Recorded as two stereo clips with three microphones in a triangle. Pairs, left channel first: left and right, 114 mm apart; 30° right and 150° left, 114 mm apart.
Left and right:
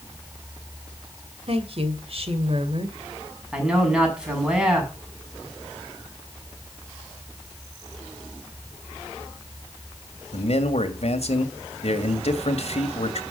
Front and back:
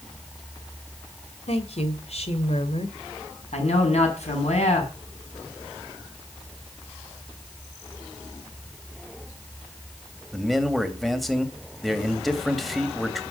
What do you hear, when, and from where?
1.5 s a woman speaking: 55° right, 2.5 m
3.5 s a man speaking: 10° right, 6.5 m
10.3 s a man speaking: 60° left, 2.5 m